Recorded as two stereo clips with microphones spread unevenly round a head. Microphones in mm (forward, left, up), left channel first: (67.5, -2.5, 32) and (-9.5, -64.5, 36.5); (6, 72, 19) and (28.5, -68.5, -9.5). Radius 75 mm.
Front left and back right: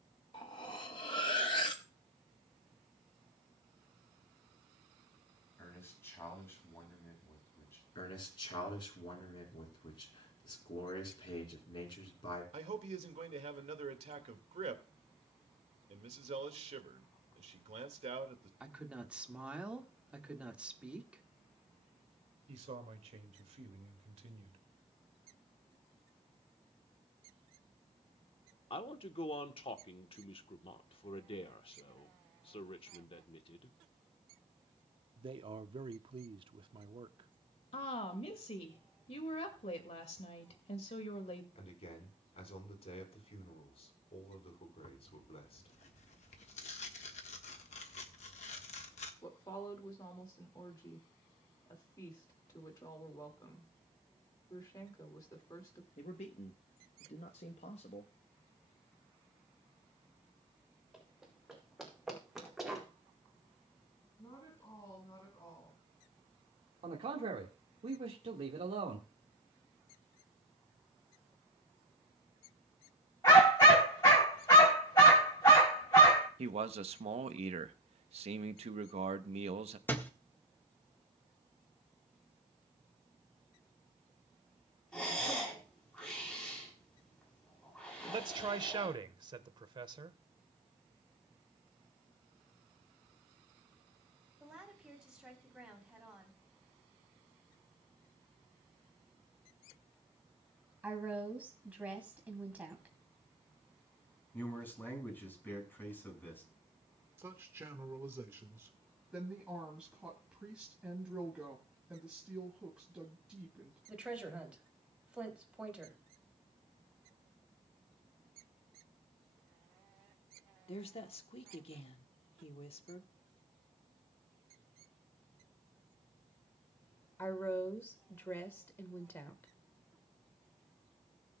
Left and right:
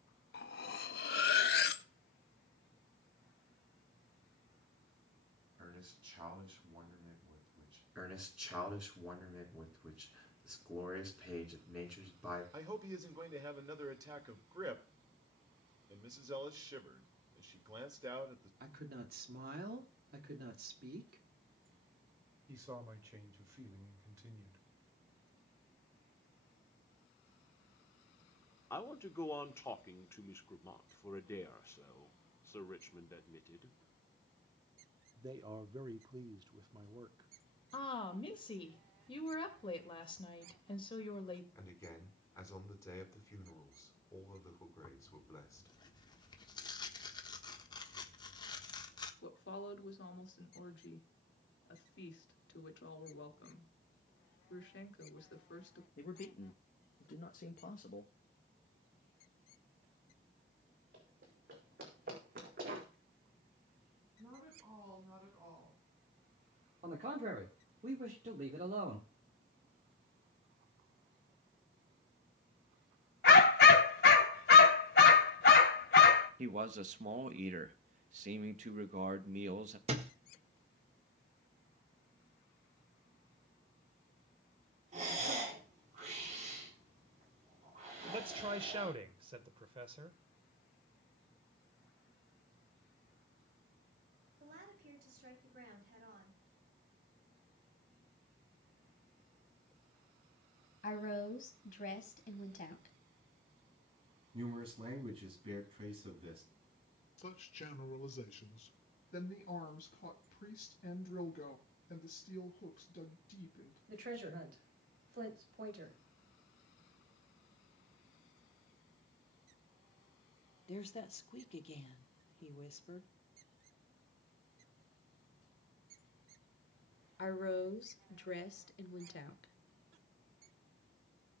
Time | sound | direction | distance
0.3 | cutlery clinking | 100° left | 0.9 m
5.6 | a man speaking | 25° right | 6 m
8.0 | a man speaking | straight ahead | 4 m
12.5 | a man speaking | 145° right | 1.9 m
18.6 | a woman speaking | 65° right | 1.9 m
22.5 | a man speaking | 150° right | 2 m
28.7 | a man speaking | 20° left | 1.1 m
35.2 | a man speaking | 130° right | 0.8 m
37.7 | a woman speaking | 40° left | 2 m
41.5 | a man speaking | 25° left | 4 m
44.8 | tearing paper | 45° left | 1.2 m
49.2 | a woman speaking | 100° left | 2 m
56.0 | a man speaking | 65° left | 0.9 m
60.9 | running footsteps | 55° right | 6 m
64.2 | a woman speaking | 15° right | 5 m
66.8 | a man speaking | 125° right | 1.9 m
73.2 | a dog barking | 105° left | 3 m
76.4 | a man speaking | 125° right | 0.8 m
79.9 | a thud | 30° right | 1.5 m
84.9 | breathing | 40° right | 9 m
88.1 | a man speaking | 115° right | 1.1 m
94.4 | a woman speaking | 55° right | 5.5 m
100.8 | a woman speaking | 140° left | 2.5 m
104.3 | a man speaking | 30° right | 5.5 m
107.2 | a man speaking | 150° left | 1.5 m
109.1 | a woman speaking | 135° left | 2.5 m
113.9 | a woman speaking | 60° right | 4.5 m
120.7 | a woman speaking | 50° left | 1.1 m
127.2 | a woman speaking | 105° left | 1.3 m